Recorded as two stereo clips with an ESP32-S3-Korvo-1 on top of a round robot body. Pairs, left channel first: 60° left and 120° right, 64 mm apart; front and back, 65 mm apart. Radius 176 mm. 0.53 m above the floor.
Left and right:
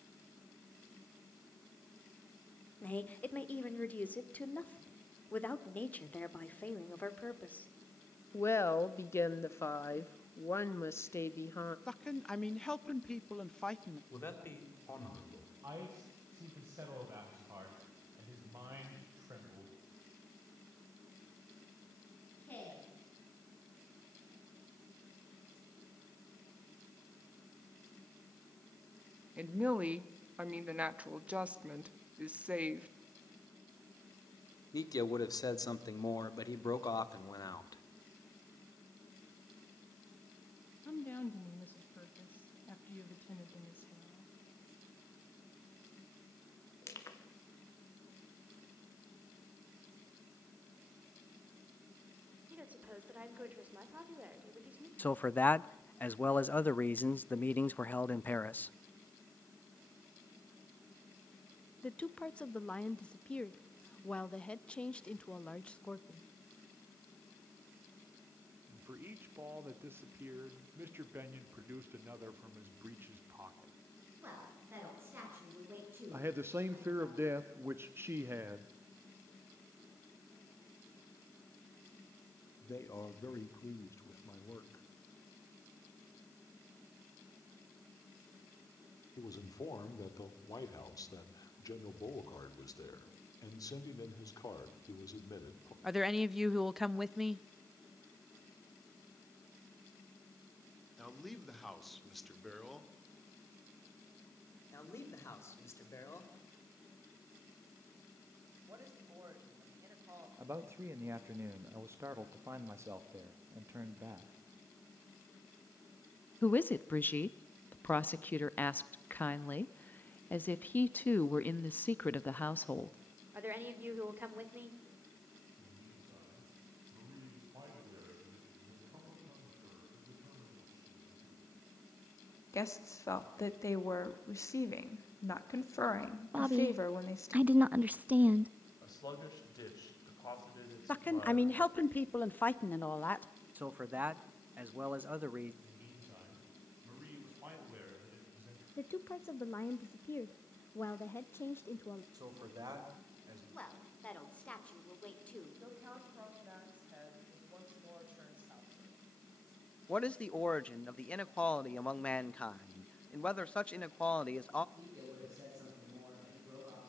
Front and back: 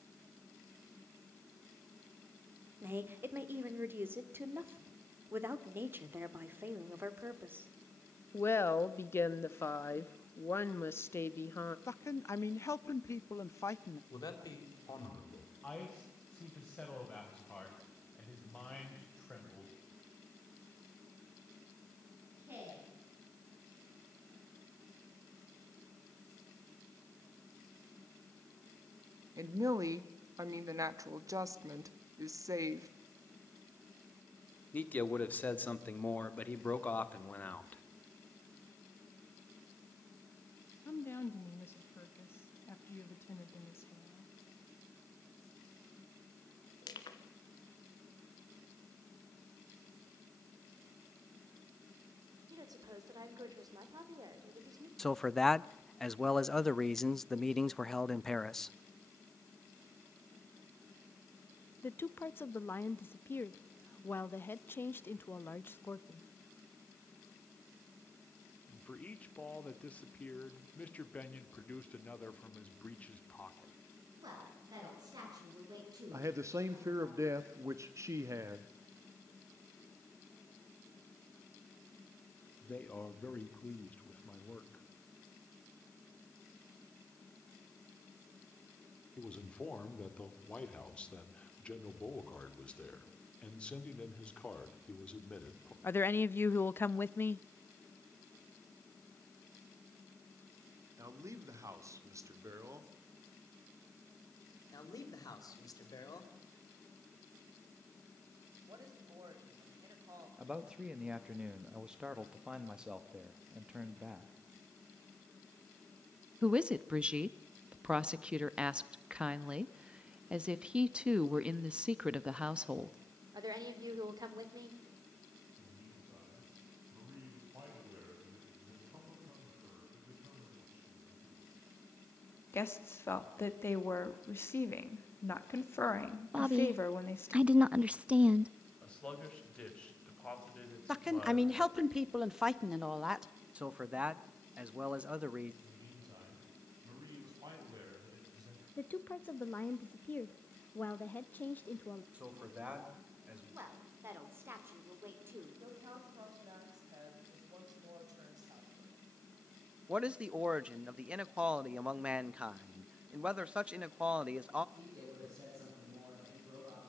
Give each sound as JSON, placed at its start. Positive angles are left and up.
{"t": 2.8, "sound": "a woman speaking", "azimuth_deg": 125, "distance_m": 1.8}
{"t": 8.3, "sound": "a woman speaking", "azimuth_deg": 35, "distance_m": 1.2}
{"t": 11.9, "sound": "a woman speaking", "azimuth_deg": -15, "distance_m": 0.9}
{"t": 14.1, "sound": "a man speaking", "azimuth_deg": 10, "distance_m": 3.5}
{"t": 15.6, "sound": "a man speaking", "azimuth_deg": -80, "distance_m": 4.0}
{"t": 22.4, "sound": "a woman speaking", "azimuth_deg": 120, "distance_m": 6.5}
{"t": 29.4, "sound": "a woman speaking", "azimuth_deg": 175, "distance_m": 1.2}
{"t": 34.7, "sound": "a man speaking", "azimuth_deg": 60, "distance_m": 1.5}
{"t": 40.9, "sound": "a woman speaking", "azimuth_deg": 20, "distance_m": 1.4}
{"t": 46.8, "sound": "crushing", "azimuth_deg": 15, "distance_m": 1.2}
{"t": 52.5, "sound": "a woman speaking", "azimuth_deg": 175, "distance_m": 2.5}
{"t": 55.0, "sound": "a man speaking", "azimuth_deg": 75, "distance_m": 0.7}
{"t": 61.8, "sound": "a woman speaking", "azimuth_deg": 0, "distance_m": 0.9}
{"t": 68.7, "sound": "a man speaking", "azimuth_deg": -65, "distance_m": 1.5}
{"t": 74.2, "sound": "a woman speaking", "azimuth_deg": -175, "distance_m": 9.0}
{"t": 76.1, "sound": "a man speaking", "azimuth_deg": -160, "distance_m": 1.1}
{"t": 82.6, "sound": "a man speaking", "azimuth_deg": 55, "distance_m": 1.5}
{"t": 89.2, "sound": "a man speaking", "azimuth_deg": 70, "distance_m": 2.5}
{"t": 95.8, "sound": "a woman speaking", "azimuth_deg": -35, "distance_m": 0.7}
{"t": 101.0, "sound": "a man speaking", "azimuth_deg": 150, "distance_m": 2.5}
{"t": 104.7, "sound": "a man speaking", "azimuth_deg": 15, "distance_m": 4.0}
{"t": 108.7, "sound": "a man speaking", "azimuth_deg": -160, "distance_m": 4.0}
{"t": 110.4, "sound": "a man speaking", "azimuth_deg": -110, "distance_m": 1.4}
{"t": 116.4, "sound": "a woman speaking", "azimuth_deg": 110, "distance_m": 0.8}
{"t": 123.3, "sound": "a woman speaking", "azimuth_deg": -175, "distance_m": 2.5}
{"t": 125.6, "sound": "a man speaking", "azimuth_deg": -140, "distance_m": 5.0}
{"t": 132.5, "sound": "a woman speaking", "azimuth_deg": 40, "distance_m": 1.9}
{"t": 136.3, "sound": "a woman speaking", "azimuth_deg": -135, "distance_m": 0.6}
{"t": 138.8, "sound": "a man speaking", "azimuth_deg": 75, "distance_m": 4.0}
{"t": 140.9, "sound": "a woman speaking", "azimuth_deg": 105, "distance_m": 1.1}
{"t": 143.6, "sound": "a man speaking", "azimuth_deg": -135, "distance_m": 1.1}
{"t": 145.6, "sound": "a man speaking", "azimuth_deg": 180, "distance_m": 6.5}
{"t": 148.8, "sound": "a woman speaking", "azimuth_deg": 45, "distance_m": 0.9}
{"t": 152.1, "sound": "a man speaking", "azimuth_deg": -110, "distance_m": 4.0}
{"t": 153.5, "sound": "a woman speaking", "azimuth_deg": 130, "distance_m": 2.5}
{"t": 155.6, "sound": "a woman speaking", "azimuth_deg": 175, "distance_m": 4.5}
{"t": 159.9, "sound": "a man speaking", "azimuth_deg": 120, "distance_m": 0.8}
{"t": 164.8, "sound": "a man speaking", "azimuth_deg": -165, "distance_m": 7.5}